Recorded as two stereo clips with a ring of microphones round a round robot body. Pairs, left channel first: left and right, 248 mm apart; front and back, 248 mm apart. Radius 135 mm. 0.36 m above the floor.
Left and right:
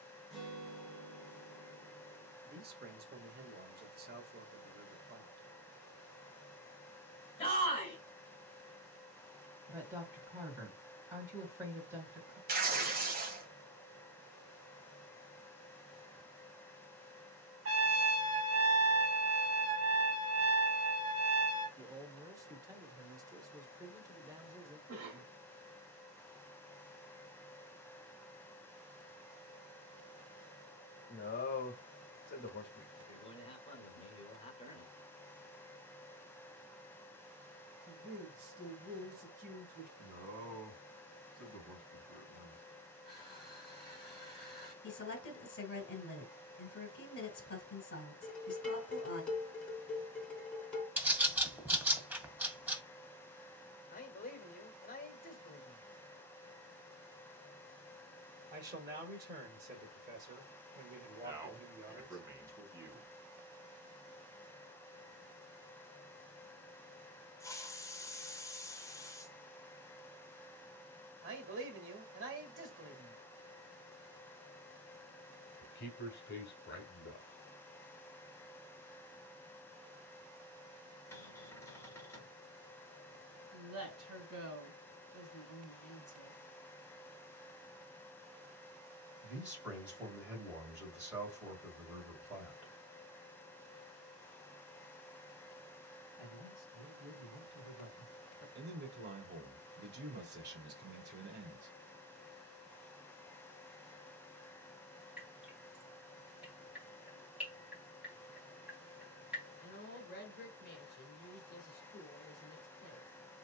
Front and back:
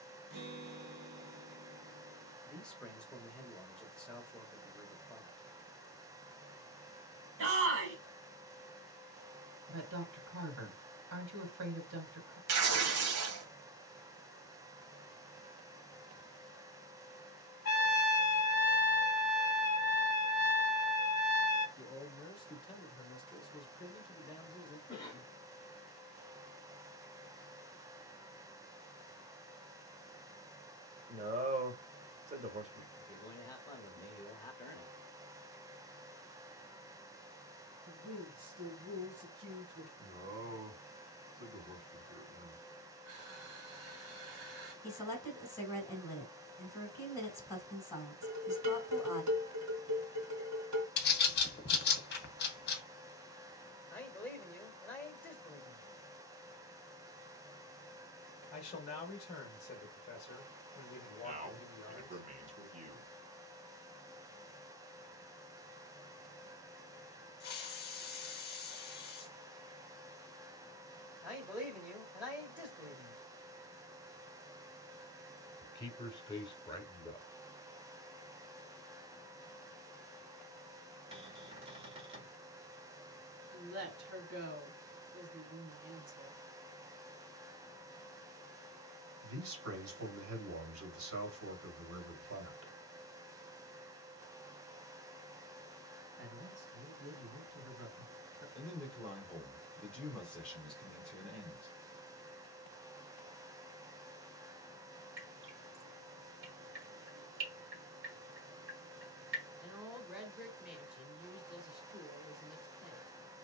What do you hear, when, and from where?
0.3 s a guitar: 175° left, 1.6 m
2.4 s a man speaking: 85° right, 1.1 m
7.4 s a shout: 160° left, 2 m
9.7 s a woman speaking: 170° right, 2 m
12.5 s tearing paper: 150° right, 1.1 m
17.6 s a trumpet: 55° right, 1.5 m
21.8 s a man speaking: 35° right, 1.2 m
24.9 s a cough: 70° right, 1.3 m
31.1 s a man speaking: 125° left, 1.3 m
33.0 s a man speaking: 60° left, 1.4 m
37.9 s a man speaking: 140° right, 1.9 m
40.0 s a man speaking: 145° right, 2.5 m
43.0 s crushing: straight behind, 2.5 m
44.8 s a woman speaking: 70° left, 1.6 m
48.2 s dishes clattering: 175° left, 2 m
51.0 s a bird: 10° right, 1.2 m
53.9 s a man speaking: 80° left, 1.5 m
58.5 s a man speaking: 55° right, 1.2 m
61.2 s a man speaking: 160° right, 1.1 m
67.4 s a hiss: 20° left, 0.9 m
71.2 s a man speaking: 100° right, 1.7 m
75.6 s a man speaking: 65° left, 1.4 m
81.1 s a cupboard door: 155° left, 1.5 m
83.5 s a woman speaking: 145° right, 2.5 m
89.2 s a man speaking: 175° right, 2.5 m
96.2 s a man speaking: straight behind, 2.5 m
98.5 s a man speaking: 85° right, 1.7 m
105.2 s dripping: 175° right, 2 m
109.6 s a woman speaking: 95° left, 1.7 m